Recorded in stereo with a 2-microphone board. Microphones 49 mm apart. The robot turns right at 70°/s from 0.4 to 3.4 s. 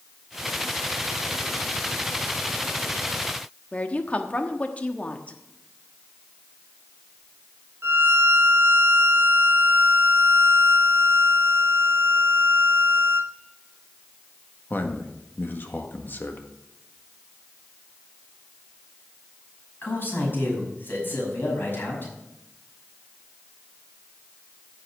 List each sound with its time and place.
3.7 s a woman speaking: 30° left (ahead or behind), 1.2 m
7.8 s a violin: 60° right (ahead or behind), 0.8 m
14.7 s a man speaking: 45° left (ahead or behind), 1.6 m
19.8 s a man speaking: 45° left (ahead or behind), 5.5 m